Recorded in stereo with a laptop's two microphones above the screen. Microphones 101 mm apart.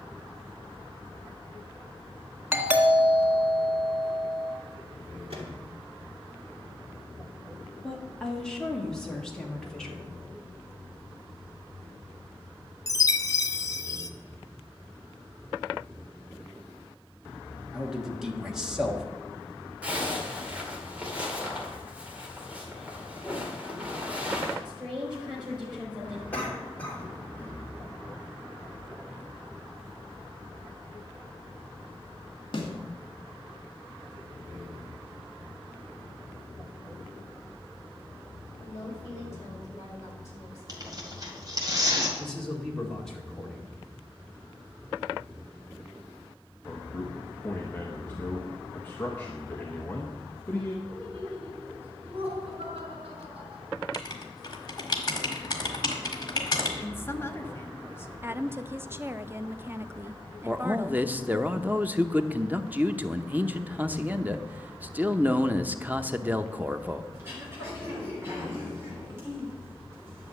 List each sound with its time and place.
2.5 s a doorbell: 20° right (ahead or behind), 2 m
5.3 s a microwave: 65° right (ahead or behind), 2.5 m
7.8 s a woman speaking: 5° left (ahead or behind), 1.8 m
12.9 s a chime: 35° left (ahead or behind), 0.6 m
17.7 s a man speaking: 5° right (ahead or behind), 1.4 m
19.8 s a zipper: 15° right (ahead or behind), 2 m
24.6 s a woman speaking: 50° right (ahead or behind), 4 m
26.3 s a cough: 15° left (ahead or behind), 3 m
32.5 s a snare drum: 55° left (ahead or behind), 2.5 m
38.6 s a woman speaking: 35° left (ahead or behind), 5 m
40.7 s tearing paper: 40° right (ahead or behind), 2 m
42.2 s a man speaking: 5° left (ahead or behind), 2 m
46.7 s a man speaking: 20° left (ahead or behind), 1.0 m
50.9 s laughter: 70° right (ahead or behind), 4.5 m
53.9 s writing: 45° left (ahead or behind), 1.6 m
56.8 s a woman speaking: 20° left (ahead or behind), 0.9 m
58.2 s a woman speaking: 25° right (ahead or behind), 0.7 m
60.5 s a man speaking: 15° right (ahead or behind), 0.8 m
67.1 s throat clearing: 25° right (ahead or behind), 3.5 m